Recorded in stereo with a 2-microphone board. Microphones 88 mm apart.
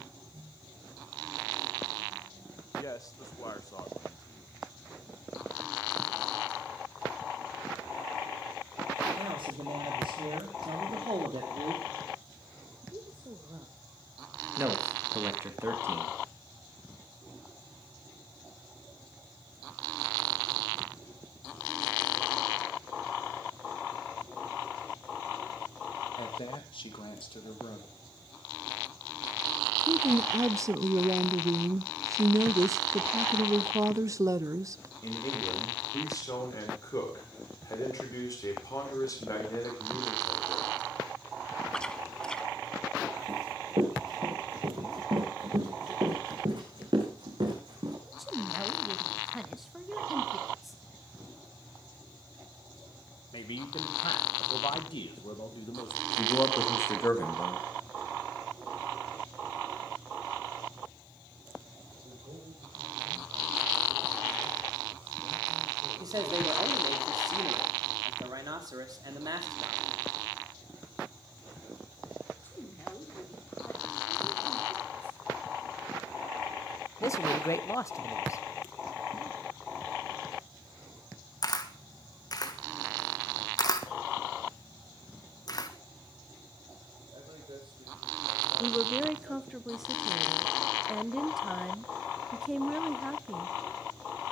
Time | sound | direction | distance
0.3 | a microwave | 65° right (ahead or behind) | 6 m
2.8 | a man speaking | 40° left (ahead or behind) | 1.1 m
9.2 | a man speaking | 85° right | 3 m
12.8 | a woman speaking | 35° right (ahead or behind) | 1.5 m
14.6 | a man speaking | 30° right (ahead or behind) | 2.5 m
26.2 | a man speaking | 80° left | 2.5 m
29.9 | a woman speaking | 40° right (ahead or behind) | 0.6 m
35.0 | a man speaking | 40° left (ahead or behind) | 5.5 m
41.7 | chewing | 10° left (ahead or behind) | 0.9 m
43.3 | running footsteps | 80° right | 8 m
48.1 | a woman speaking | centre (ahead or behind) | 1.9 m
53.3 | a man speaking | 70° left (ahead or behind) | 1.6 m
56.2 | a man speaking | 35° left (ahead or behind) | 2 m
61.9 | a man speaking | 85° right | 5 m
66.0 | a man speaking | 50° right (ahead or behind) | 3 m
72.3 | a woman speaking | 20° left (ahead or behind) | 4.5 m
77.0 | a man speaking | 35° left (ahead or behind) | 0.9 m
81.4 | a camera shutter | 50° left (ahead or behind) | 1.5 m
87.1 | a man speaking | 90° right | 7.5 m
88.6 | a woman speaking | 5° right (ahead or behind) | 1.1 m